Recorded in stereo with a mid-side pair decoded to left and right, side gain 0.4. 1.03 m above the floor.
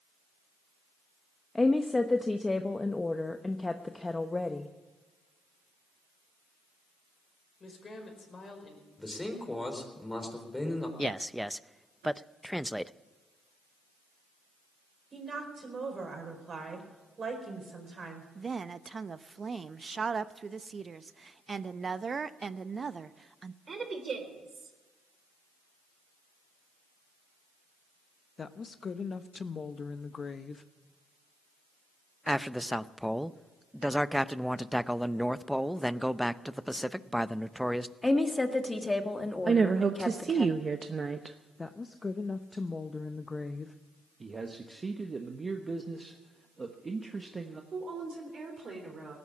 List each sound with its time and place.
1.6 s a woman speaking: 20° left, 0.9 m
7.6 s a man speaking: 40° left, 5 m
9.0 s a man speaking: 20° left, 3.5 m
11.0 s a man speaking: 5° right, 0.5 m
15.1 s a woman speaking: 45° right, 4.5 m
18.4 s a woman speaking: 40° right, 0.7 m
23.7 s a woman speaking: 50° right, 3 m
28.4 s a woman speaking: 45° left, 0.9 m
32.3 s a man speaking: straight ahead, 0.6 m
38.0 s a woman speaking: 20° left, 1.8 m
39.5 s a woman speaking: 40° right, 0.8 m
41.6 s a woman speaking: 30° left, 0.8 m
44.2 s a man speaking: 35° right, 1.2 m
47.7 s a woman speaking: 50° right, 4 m